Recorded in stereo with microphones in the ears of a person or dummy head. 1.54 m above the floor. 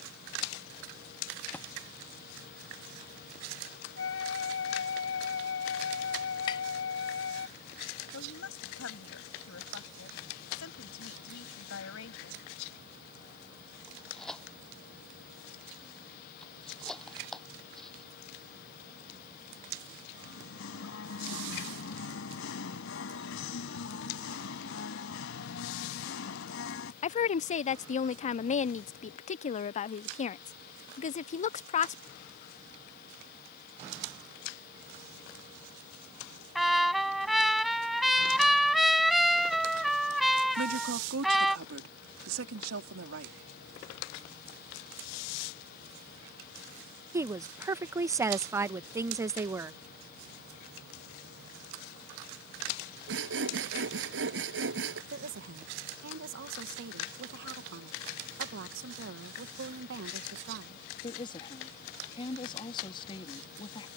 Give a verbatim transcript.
Though he must have come here, he reflected, simply to meet Dimitri by arrangement. I've heard him say that's the only time a man needs to be particular about his appearance, because if he looks prosperous... Major Croft, go to the cupboard. The second shelf on the right. He was perfectly satisfied with things as they were. With a hat upon it, a black sombrero with bullion band as described. There is a hand. Hand is also stated with a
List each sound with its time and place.
1.5 s a thud: 10° left (ahead or behind)
4.0 s a flute: 75° left (ahead or behind)
6.5 s tapping: 25° left (ahead or behind)
8.1 s a woman speaking: 85° left
13.9 s tearing paper: 5° left (ahead or behind)
20.1 s singing: 70° left (ahead or behind)
27.0 s a woman speaking: 35° left (ahead or behind)
36.5 s a trumpet: 5° right (ahead or behind)
40.6 s a woman speaking: 85° right
47.1 s a woman speaking: 20° right (ahead or behind)
53.1 s sawing: 75° right (ahead or behind)
55.1 s a woman speaking: 70° right (ahead or behind)
61.0 s a woman speaking: 30° left (ahead or behind)